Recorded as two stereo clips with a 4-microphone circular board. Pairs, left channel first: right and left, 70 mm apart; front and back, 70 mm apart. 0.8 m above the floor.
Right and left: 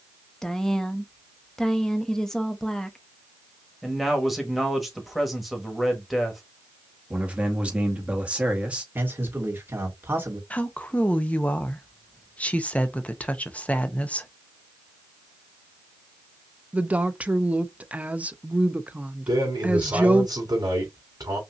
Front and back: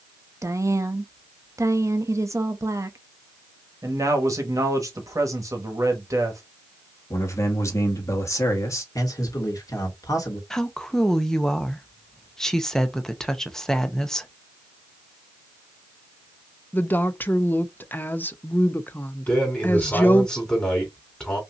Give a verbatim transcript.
Diane, Diane, it is all black. And now was acknowledged the presence of the Red Death. One of them was named Belisarius, as his belief cannot possibly. How cruel you are, she said with a touch of sadness. The doctor looked as rubicund. Then, in as the silence Job... of the night, Tom...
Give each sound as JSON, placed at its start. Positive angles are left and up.
{"t": 0.4, "sound": "a woman speaking", "azimuth_deg": -170, "distance_m": 0.7}
{"t": 3.8, "sound": "a man speaking", "azimuth_deg": 180, "distance_m": 1.2}
{"t": 7.1, "sound": "a man speaking", "azimuth_deg": 25, "distance_m": 1.5}
{"t": 8.9, "sound": "a man speaking", "azimuth_deg": 30, "distance_m": 2.5}
{"t": 10.5, "sound": "a woman speaking", "azimuth_deg": -70, "distance_m": 0.7}
{"t": 16.7, "sound": "a woman speaking", "azimuth_deg": 35, "distance_m": 0.5}
{"t": 19.3, "sound": "a man speaking", "azimuth_deg": 80, "distance_m": 3.0}